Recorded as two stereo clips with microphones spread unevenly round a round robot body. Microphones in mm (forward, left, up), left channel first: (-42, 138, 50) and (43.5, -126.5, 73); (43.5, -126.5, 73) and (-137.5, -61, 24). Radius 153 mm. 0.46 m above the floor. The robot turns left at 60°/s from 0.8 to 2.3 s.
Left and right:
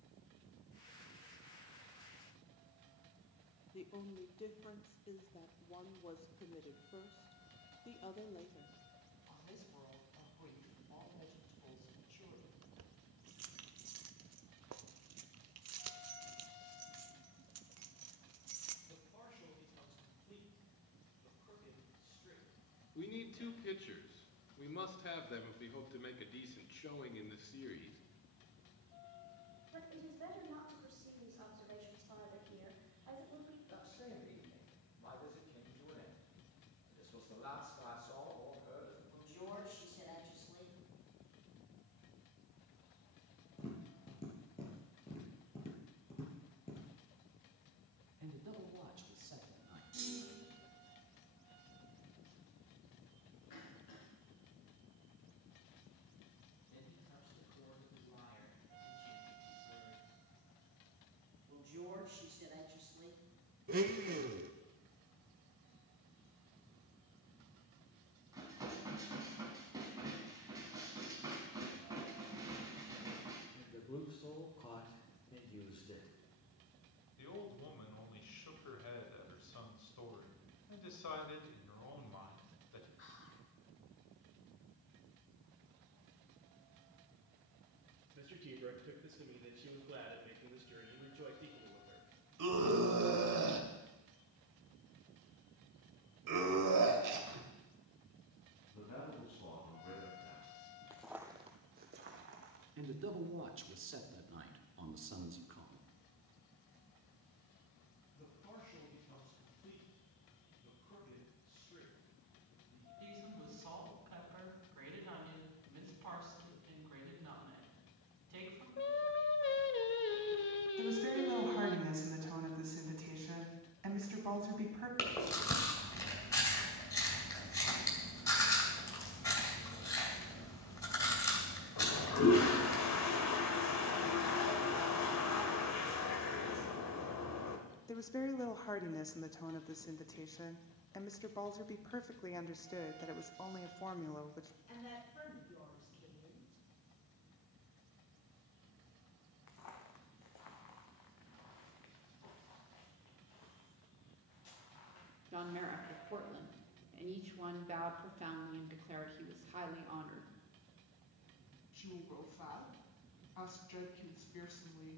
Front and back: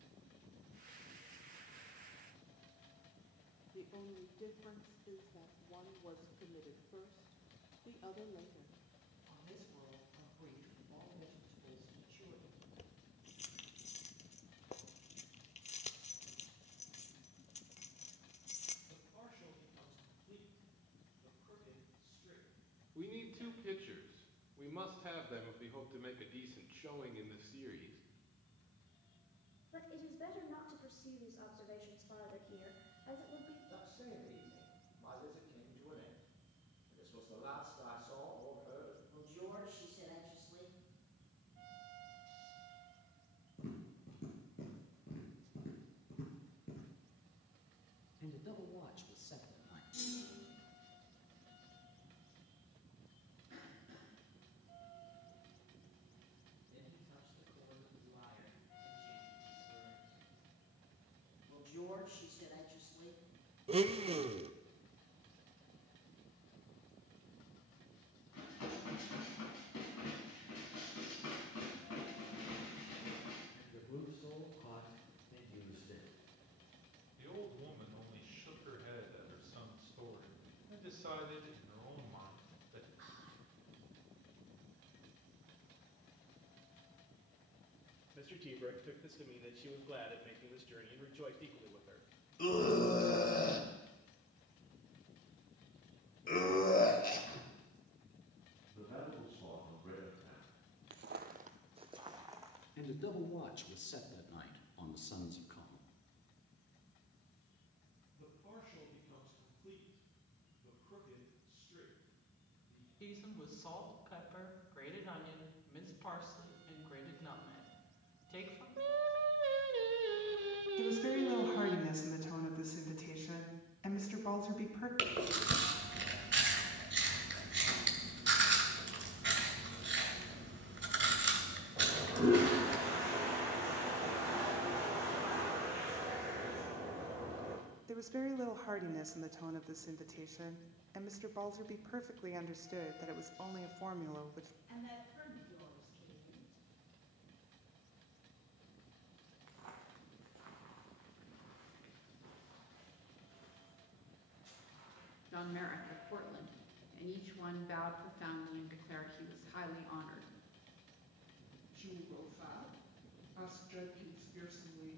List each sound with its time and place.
3.7 s a woman speaking: 55° left, 0.9 m
9.3 s a woman speaking: 120° left, 3.5 m
12.6 s keys jangling: 85° right, 0.7 m
18.9 s a man speaking: 45° left, 7.5 m
22.9 s a man speaking: 100° left, 1.4 m
29.7 s a woman speaking: 65° right, 2.5 m
33.7 s a man speaking: 55° left, 8.5 m
39.1 s a man speaking: 105° left, 4.5 m
43.6 s tapping: 35° left, 3.5 m
48.2 s a man speaking: 60° right, 3 m
49.9 s a clunk: 20° right, 5 m
53.5 s a cough: 95° left, 5 m
56.7 s a man speaking: 100° left, 8.5 m
61.5 s a man speaking: 15° right, 4 m
63.7 s a blender: 130° right, 0.7 m
68.3 s dishes clattering: 5° left, 3.5 m
73.5 s a man speaking: 40° left, 1.9 m
77.2 s a man speaking: 115° left, 2.5 m
83.0 s whispering: 155° left, 3 m
88.2 s a man speaking: 120° right, 1.8 m
92.4 s a scream: 70° right, 2 m
98.7 s a man speaking: 70° left, 4 m
100.9 s footsteps: 170° right, 0.9 m; by 102.7 s 120° right, 2 m
102.8 s a man speaking: 40° right, 1.7 m
108.1 s a man speaking: 45° left, 4.5 m
113.0 s a woman speaking: 90° right, 4 m
118.8 s singing: 155° left, 0.9 m
120.8 s a woman speaking: 75° right, 4.5 m
125.0 s chewing: 175° right, 2.5 m
131.8 s a toilet flushing: 85° left, 1.6 m
137.9 s a woman speaking: 165° left, 0.9 m
144.7 s a woman speaking: 40° left, 6.5 m
149.5 s footsteps: 145° left, 1.7 m; by 156.3 s 100° left, 5 m
155.3 s a woman speaking: 10° right, 1.8 m
161.7 s a woman speaking: 95° left, 3.5 m